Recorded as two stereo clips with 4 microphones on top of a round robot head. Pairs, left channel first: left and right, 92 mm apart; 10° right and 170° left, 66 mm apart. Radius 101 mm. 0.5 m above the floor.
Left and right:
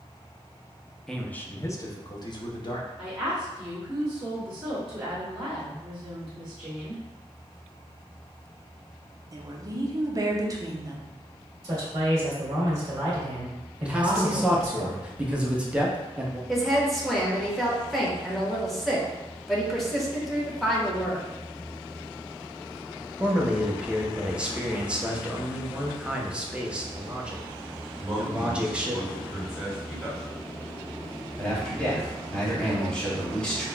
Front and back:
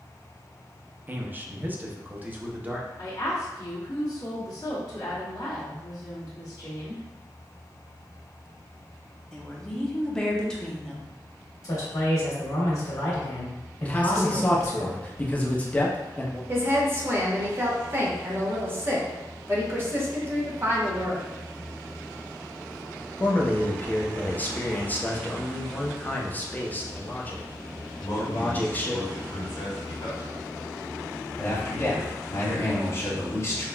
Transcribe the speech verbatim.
Hamish and his difficulties were the dark. I asked you who sold the soap to Adam Ladd, resumed Miss Jane. They were leading the bear between them. Such plays as the Romans delighted in. It has to be sought for because of its depth and... His head swam and he felt faint and a little sick, but he persisted through the final word. Formerly it appeared that experience left only one kind of space, the logic. The logic showed. But after death, neither animal showed the least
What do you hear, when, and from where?
1.1 s a man speaking: 170° left, 0.7 m; by 2.9 s 105° left, 1.2 m
3.0 s a woman speaking: 10° right, 1.9 m
9.3 s a woman speaking: 80° right, 0.9 m
11.6 s a man speaking: 40° right, 1.8 m
13.8 s a man speaking: 35° right, 0.7 m
16.5 s a woman speaking: 175° left, 1.3 m
23.2 s a man speaking: 25° right, 0.8 m
27.9 s a man speaking: 10° right, 1.8 m
31.4 s a man speaking: 15° left, 1.6 m